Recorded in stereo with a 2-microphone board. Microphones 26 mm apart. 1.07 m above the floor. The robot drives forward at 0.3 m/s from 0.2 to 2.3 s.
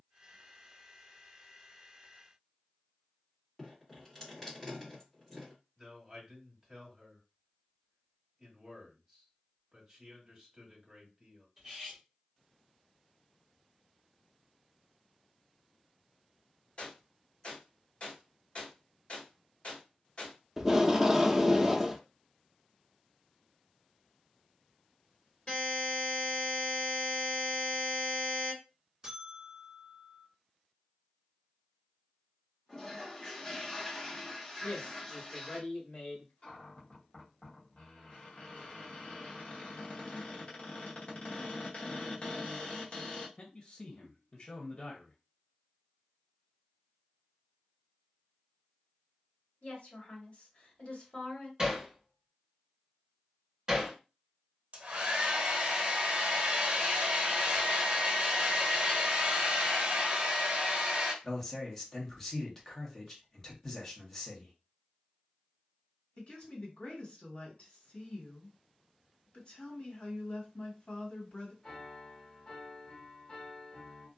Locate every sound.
3.6 s dripping: 15° left (ahead or behind), 1.7 m
5.8 s a man speaking: 20° right (ahead or behind), 1.8 m
11.6 s cutlery clinking: 10° right (ahead or behind), 1.2 m
16.8 s a gunshot: 50° left (ahead or behind), 1.3 m
20.6 s tape being pulled: 15° right (ahead or behind), 0.6 m
25.5 s a buzzer: 35° left (ahead or behind), 1.7 m
29.0 s a buzzer: 25° right (ahead or behind), 1.8 m
32.7 s a toilet flushing: 15° left (ahead or behind), 1.2 m
34.6 s a man speaking: 45° left (ahead or behind), 1.1 m
36.4 s a cupboard door: 40° left (ahead or behind), 1.0 m
43.4 s a man speaking: 40° left (ahead or behind), 0.6 m
49.6 s a woman speaking: 50° left (ahead or behind), 1.5 m
51.6 s hammering: 25° right (ahead or behind), 1.8 m
54.7 s a hair dryer: 45° right (ahead or behind), 0.7 m
61.2 s a man speaking: 15° left (ahead or behind), 1.2 m
66.2 s a woman speaking: 45° left (ahead or behind), 1.7 m
71.6 s a piano: 25° left (ahead or behind), 1.8 m